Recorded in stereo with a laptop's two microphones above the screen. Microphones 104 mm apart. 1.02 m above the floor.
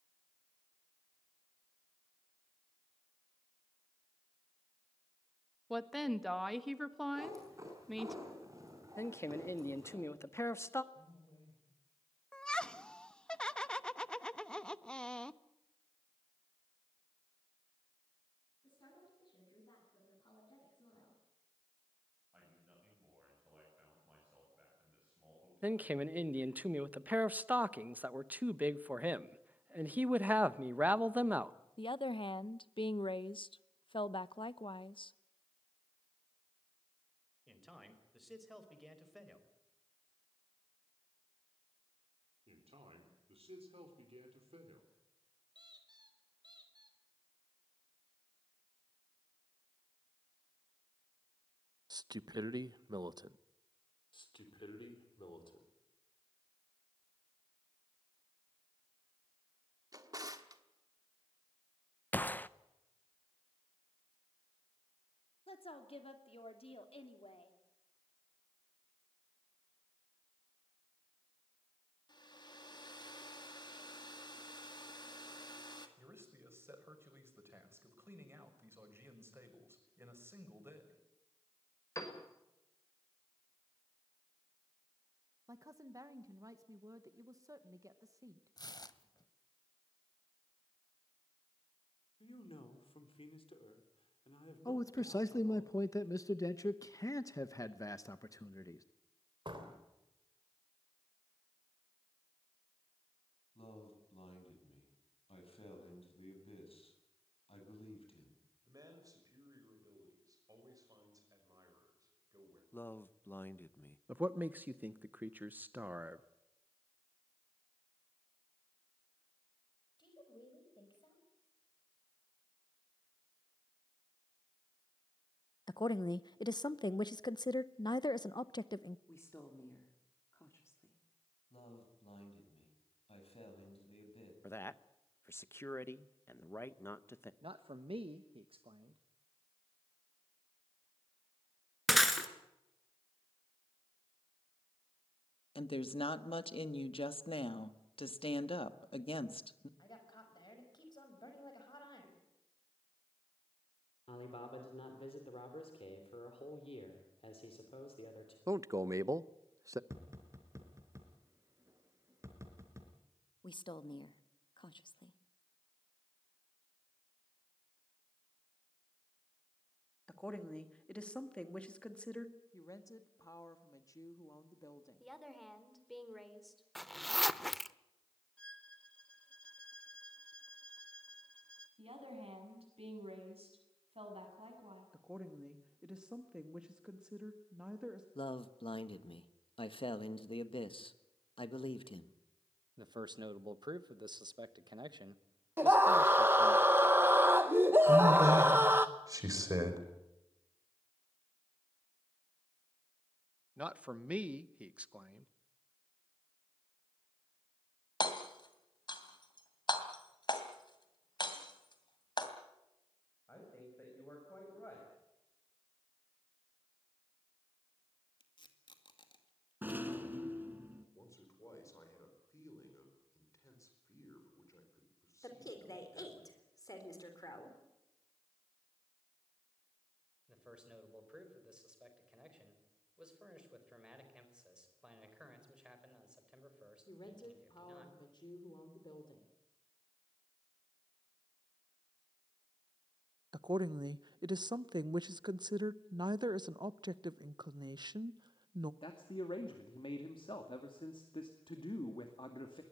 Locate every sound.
5.7 s a woman speaking: centre (ahead or behind), 1.7 m
7.2 s a cat meowing: 35° right (ahead or behind), 5 m
9.0 s a man speaking: 25° left (ahead or behind), 1.5 m
10.9 s a man speaking: 55° left (ahead or behind), 4.5 m
12.3 s laughter: 10° left (ahead or behind), 1.1 m
18.6 s a woman speaking: 45° left (ahead or behind), 10 m
22.3 s a man speaking: 15° right (ahead or behind), 7 m
25.6 s a man speaking: 15° right (ahead or behind), 0.6 m
31.8 s a woman speaking: 60° left (ahead or behind), 0.7 m
37.5 s a man speaking: centre (ahead or behind), 5 m
42.5 s a man speaking: 80° right, 4 m
45.5 s a squeak: 45° right (ahead or behind), 4 m
51.9 s a man speaking: 45° right (ahead or behind), 0.8 m
54.1 s a man speaking: 55° left (ahead or behind), 3.5 m
59.9 s a drawer: 40° right (ahead or behind), 1.3 m
62.1 s a gunshot: 20° left (ahead or behind), 0.6 m
65.5 s a woman speaking: 75° left (ahead or behind), 3 m
72.1 s a hair dryer: 45° left (ahead or behind), 2.0 m
76.0 s a man speaking: 25° right (ahead or behind), 6 m
82.0 s a piano: 30° left (ahead or behind), 5.5 m
85.5 s a woman speaking: 35° right (ahead or behind), 1.1 m
88.6 s tearing paper: 40° left (ahead or behind), 1.0 m
92.2 s a man speaking: 70° left (ahead or behind), 4 m
94.7 s a man speaking: 35° left (ahead or behind), 0.7 m
99.5 s a door slam: 55° right (ahead or behind), 3.5 m
103.5 s a man speaking: 75° left (ahead or behind), 7 m
108.6 s a man speaking: 35° right (ahead or behind), 6 m
112.7 s a man speaking: 20° left (ahead or behind), 0.6 m
114.1 s a man speaking: 15° right (ahead or behind), 0.6 m
120.0 s a woman speaking: 50° left (ahead or behind), 5.5 m
125.7 s a woman speaking: 45° left (ahead or behind), 0.6 m
129.1 s a woman speaking: 25° left (ahead or behind), 3 m
131.5 s a man speaking: 85° left, 6.5 m
134.4 s a man speaking: 25° left (ahead or behind), 0.6 m
137.4 s a man speaking: 65° right (ahead or behind), 1.0 m
141.9 s breaking glass: centre (ahead or behind), 3 m
145.6 s a woman speaking: 65° left (ahead or behind), 1.4 m
149.8 s a woman speaking: 45° left (ahead or behind), 5 m
154.1 s a man speaking: 70° left (ahead or behind), 2.5 m
158.5 s a man speaking: 30° right (ahead or behind), 0.8 m
159.9 s tapping: 30° right (ahead or behind), 4.5 m
163.4 s a woman speaking: 55° left (ahead or behind), 1.0 m
170.1 s a woman speaking: 10° left (ahead or behind), 1.5 m
172.5 s a woman speaking: 35° left (ahead or behind), 1.6 m
175.0 s a woman speaking: centre (ahead or behind), 4.5 m
176.8 s a zipper: centre (ahead or behind), 0.8 m
178.4 s a violin: 10° left (ahead or behind), 1.3 m
181.8 s a woman speaking: 80° right, 8.5 m
184.9 s a woman speaking: 10° right (ahead or behind), 1.1 m
188.2 s a man speaking: 65° left (ahead or behind), 1.5 m
192.8 s a man speaking: 45° right (ahead or behind), 0.9 m
195.6 s a scream: 20° right (ahead or behind), 0.7 m
197.9 s a man speaking: 35° right (ahead or behind), 5 m
203.6 s a man speaking: 10° right (ahead or behind), 0.9 m
208.0 s hammering: 50° left (ahead or behind), 2.5 m
213.3 s a woman speaking: 25° left (ahead or behind), 5.5 m
218.2 s tape being pulled: 50° left (ahead or behind), 2.5 m
219.6 s a rattle: 20° right (ahead or behind), 3 m
220.9 s a man speaking: 30° left (ahead or behind), 4 m
225.2 s a woman speaking: 35° left (ahead or behind), 4 m
230.3 s a man speaking: 10° right (ahead or behind), 4 m
236.9 s a woman speaking: 45° left (ahead or behind), 3 m
243.3 s a woman speaking: 45° right (ahead or behind), 0.6 m
248.8 s a man speaking: 55° left (ahead or behind), 2.5 m